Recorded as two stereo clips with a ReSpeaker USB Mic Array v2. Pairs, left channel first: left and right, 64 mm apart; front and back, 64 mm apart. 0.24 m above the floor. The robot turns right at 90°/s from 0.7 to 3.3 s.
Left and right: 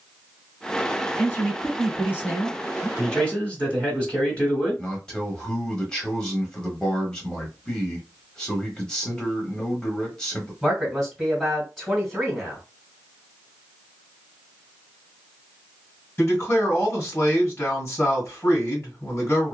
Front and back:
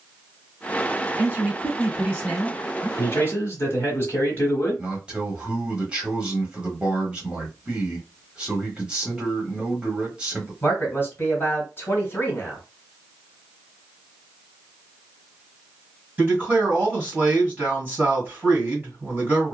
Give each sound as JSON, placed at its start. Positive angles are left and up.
{"t": 1.2, "sound": "a man speaking", "azimuth_deg": 135, "distance_m": 1.6}
{"t": 3.0, "sound": "a man speaking", "azimuth_deg": 0, "distance_m": 1.2}
{"t": 4.8, "sound": "a man speaking", "azimuth_deg": 145, "distance_m": 0.9}
{"t": 10.6, "sound": "a man speaking", "azimuth_deg": 5, "distance_m": 1.8}
{"t": 16.2, "sound": "a man speaking", "azimuth_deg": 125, "distance_m": 2.0}